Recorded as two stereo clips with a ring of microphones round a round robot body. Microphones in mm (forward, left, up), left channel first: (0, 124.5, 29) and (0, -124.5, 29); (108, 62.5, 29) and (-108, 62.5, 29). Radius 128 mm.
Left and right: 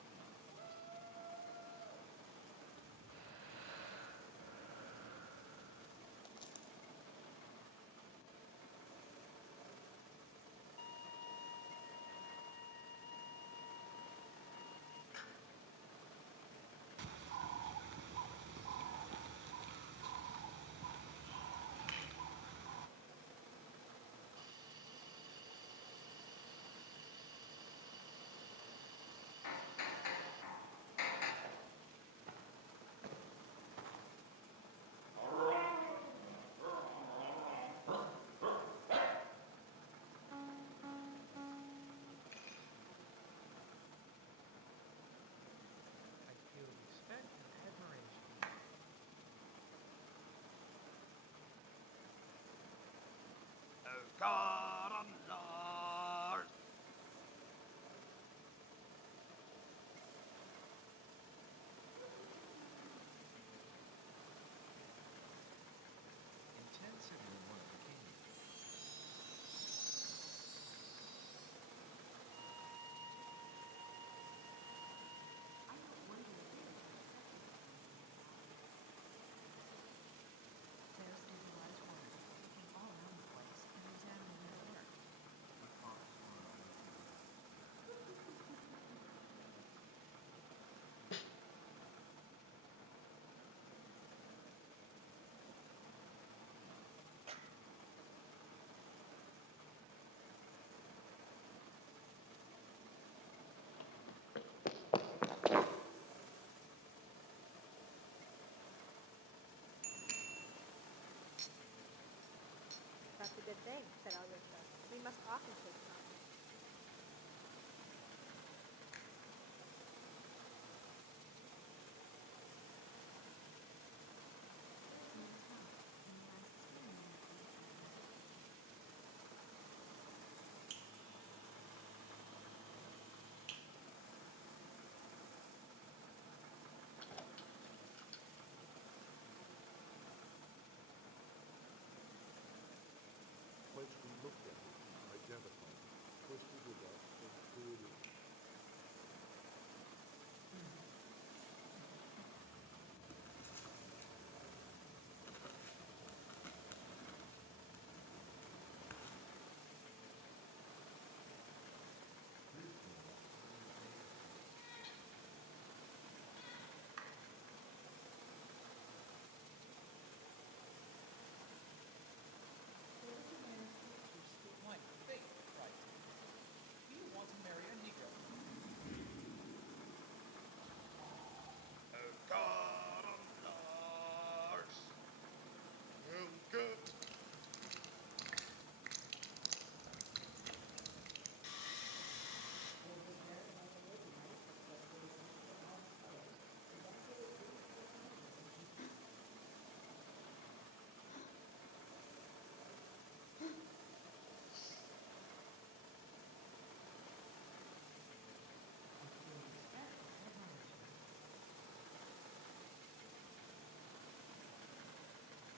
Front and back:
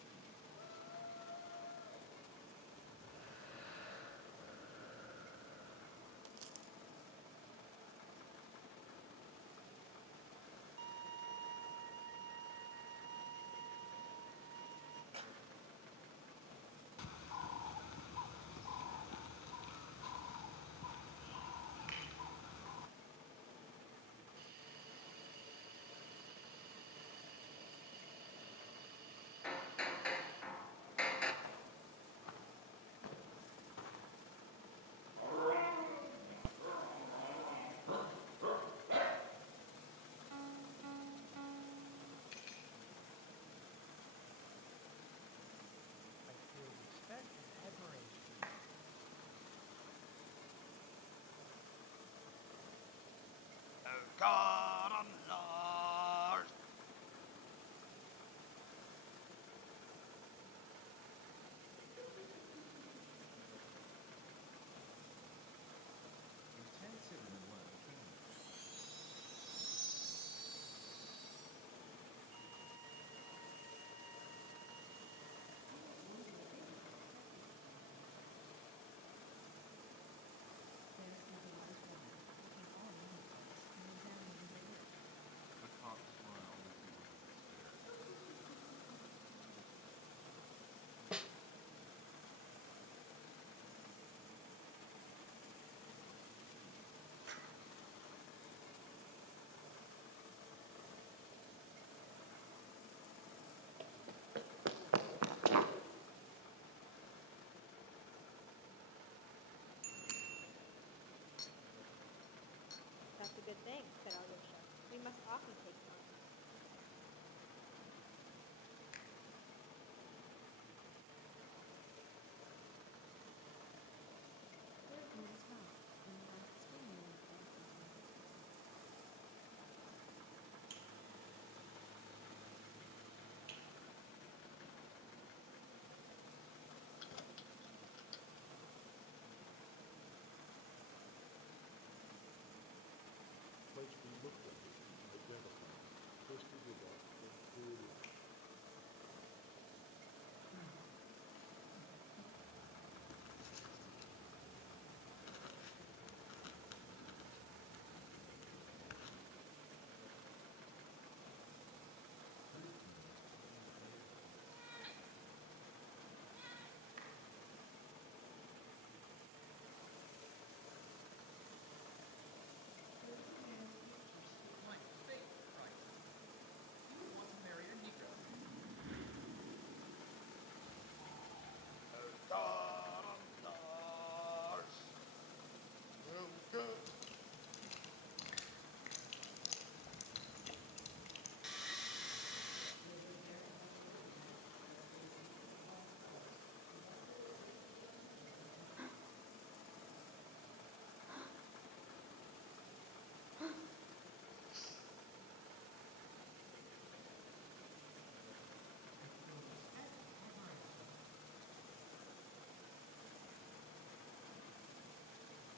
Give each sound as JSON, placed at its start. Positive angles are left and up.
{"t": 0.5, "sound": "a shout", "azimuth_deg": -40, "distance_m": 3.0}
{"t": 2.7, "sound": "breathing", "azimuth_deg": -85, "distance_m": 7.5}
{"t": 6.2, "sound": "a dropped coin", "azimuth_deg": 165, "distance_m": 0.9}
{"t": 10.8, "sound": "a violin", "azimuth_deg": 145, "distance_m": 0.8}
{"t": 15.1, "sound": "a clap", "azimuth_deg": 120, "distance_m": 2.0}
{"t": 17.0, "sound": "a bird", "azimuth_deg": -40, "distance_m": 0.7}
{"t": 21.9, "sound": "breaking glass", "azimuth_deg": -130, "distance_m": 6.0}
{"t": 24.4, "sound": "a hiss", "azimuth_deg": -160, "distance_m": 1.4}
{"t": 29.4, "sound": "hammering", "azimuth_deg": 85, "distance_m": 3.5}
{"t": 31.4, "sound": "footsteps", "azimuth_deg": -30, "distance_m": 5.0}
{"t": 35.2, "sound": "a dog barking", "azimuth_deg": -130, "distance_m": 5.0}
{"t": 40.3, "sound": "a piano", "azimuth_deg": -165, "distance_m": 0.7}
{"t": 42.3, "sound": "cutlery clinking", "azimuth_deg": 10, "distance_m": 4.0}
{"t": 46.3, "sound": "a man speaking", "azimuth_deg": -90, "distance_m": 1.4}
{"t": 48.4, "sound": "a clap", "azimuth_deg": -100, "distance_m": 1.8}
{"t": 53.9, "sound": "singing", "azimuth_deg": 5, "distance_m": 0.5}
{"t": 62.0, "sound": "laughter", "azimuth_deg": -100, "distance_m": 9.5}
{"t": 66.5, "sound": "a man speaking", "azimuth_deg": -95, "distance_m": 2.5}
{"t": 68.3, "sound": "a chime", "azimuth_deg": -170, "distance_m": 8.5}
{"t": 72.3, "sound": "a violin", "azimuth_deg": 170, "distance_m": 9.5}
{"t": 75.7, "sound": "a woman speaking", "azimuth_deg": -125, "distance_m": 3.5}
{"t": 81.0, "sound": "a woman speaking", "azimuth_deg": -125, "distance_m": 2.5}
{"t": 85.6, "sound": "a man speaking", "azimuth_deg": 95, "distance_m": 3.0}
{"t": 87.9, "sound": "laughter", "azimuth_deg": -30, "distance_m": 4.5}
{"t": 91.1, "sound": "a snare drum", "azimuth_deg": 95, "distance_m": 1.6}
{"t": 97.3, "sound": "a clap", "azimuth_deg": -155, "distance_m": 1.9}
{"t": 103.8, "sound": "running footsteps", "azimuth_deg": 125, "distance_m": 2.5}
{"t": 109.8, "sound": "a bicycle bell", "azimuth_deg": -150, "distance_m": 3.0}
{"t": 111.4, "sound": "a clink", "azimuth_deg": -55, "distance_m": 0.9}
{"t": 113.2, "sound": "a woman speaking", "azimuth_deg": -25, "distance_m": 1.3}
{"t": 118.9, "sound": "a finger snap", "azimuth_deg": 45, "distance_m": 2.5}
{"t": 124.9, "sound": "a woman speaking", "azimuth_deg": 70, "distance_m": 4.5}
{"t": 130.7, "sound": "a buzzer", "azimuth_deg": -125, "distance_m": 3.0}
{"t": 137.0, "sound": "keys jangling", "azimuth_deg": 5, "distance_m": 1.1}
{"t": 143.8, "sound": "a man speaking", "azimuth_deg": -20, "distance_m": 1.3}
{"t": 148.0, "sound": "a finger snap", "azimuth_deg": -20, "distance_m": 3.5}
{"t": 150.5, "sound": "crying", "azimuth_deg": -45, "distance_m": 4.0}
{"t": 152.3, "sound": "writing", "azimuth_deg": 10, "distance_m": 3.0}
{"t": 162.5, "sound": "a man speaking", "azimuth_deg": 10, "distance_m": 6.5}
{"t": 164.5, "sound": "a cat meowing", "azimuth_deg": 95, "distance_m": 3.0}
{"t": 167.0, "sound": "a clap", "azimuth_deg": -120, "distance_m": 3.5}
{"t": 173.0, "sound": "a woman speaking", "azimuth_deg": -15, "distance_m": 8.0}
{"t": 174.6, "sound": "a man speaking", "azimuth_deg": -150, "distance_m": 2.5}
{"t": 178.2, "sound": "a whoosh", "azimuth_deg": 150, "distance_m": 1.8}
{"t": 180.6, "sound": "a bird", "azimuth_deg": -165, "distance_m": 4.0}
{"t": 181.9, "sound": "singing", "azimuth_deg": -65, "distance_m": 1.2}
{"t": 186.9, "sound": "dripping", "azimuth_deg": -55, "distance_m": 2.0}
{"t": 191.4, "sound": "sawing", "azimuth_deg": 90, "distance_m": 4.5}
{"t": 192.8, "sound": "a man speaking", "azimuth_deg": -20, "distance_m": 8.5}
{"t": 198.8, "sound": "a gasp", "azimuth_deg": 105, "distance_m": 1.6}
{"t": 204.3, "sound": "chewing", "azimuth_deg": 90, "distance_m": 5.5}
{"t": 209.0, "sound": "a man speaking", "azimuth_deg": -155, "distance_m": 3.5}